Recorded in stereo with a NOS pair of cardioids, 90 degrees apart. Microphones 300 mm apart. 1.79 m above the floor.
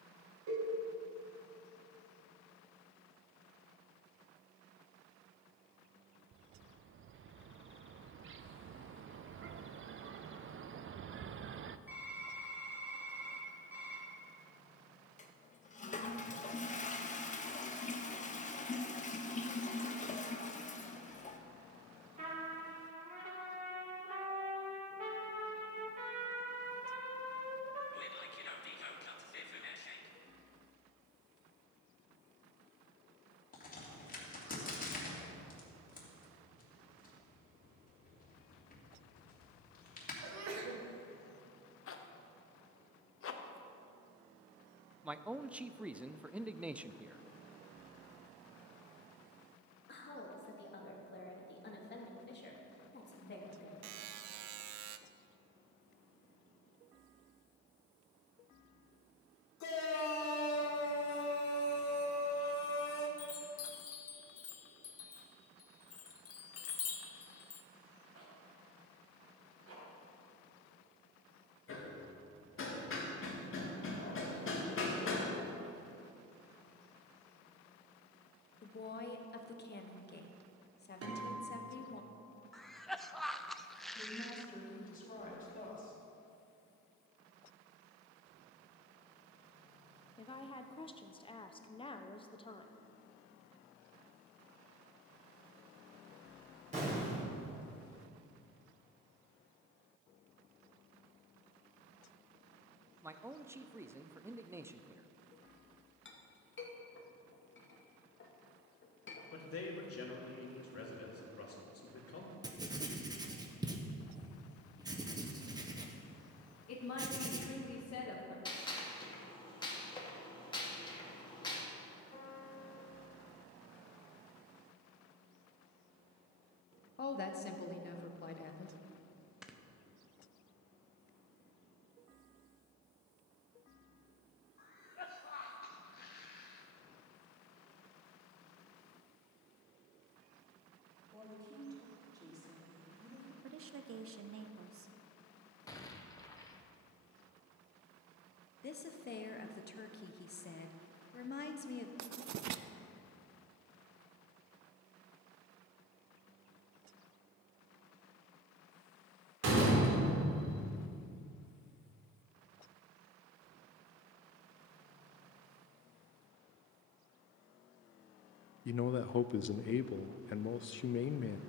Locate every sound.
0.5 s a cowbell: 65° right, 4 m
6.3 s a bird: 45° right, 0.5 m
11.9 s typing on a keyboard: 5° right, 3 m
15.2 s a toilet flushing: 25° left, 1.1 m
22.2 s a trumpet: 25° right, 5 m
27.9 s whispering: 35° left, 1.1 m
33.5 s a crack: 25° left, 3.5 m
40.2 s a sneeze: 60° right, 2 m
41.9 s a zipper: 45° left, 1.1 m
45.0 s a man speaking: 5° right, 0.5 m
49.9 s a woman speaking: 35° left, 3 m
53.8 s a buzzer: 70° right, 0.7 m
59.6 s a shout: 65° left, 2.5 m
63.2 s a chime: 50° left, 1.1 m
68.1 s a zipper: 55° right, 4 m
71.7 s hammering: 45° left, 2.5 m
78.6 s a woman speaking: 35° left, 1.4 m
81.0 s a guitar: 50° right, 3.5 m
82.5 s a cough: straight ahead, 0.8 m
84.0 s a woman speaking: 25° left, 3.5 m
90.2 s a woman speaking: 15° left, 1.1 m
96.7 s an explosion: 25° right, 5 m
103.0 s a man speaking: 10° right, 0.7 m
106.0 s a clink: 40° left, 2 m
109.3 s a man speaking: 50° left, 3 m
112.4 s writing: 15° right, 1.4 m
116.7 s a woman speaking: 55° left, 2 m
118.5 s a gunshot: 15° left, 2.5 m
122.1 s a piano: 30° left, 4 m
127.0 s a woman speaking: 35° left, 1.4 m
129.4 s snoring: straight ahead, 1.2 m
134.6 s a cough: 30° left, 0.8 m
141.1 s a woman speaking: 15° right, 4 m
143.4 s a woman speaking: 50° right, 0.7 m
145.7 s an explosion: 10° left, 1.1 m
148.6 s a woman speaking: 35° left, 1.1 m
152.0 s writing: 65° right, 0.6 m
159.4 s a door slam: 60° right, 3.5 m
168.7 s a man speaking: 40° left, 0.5 m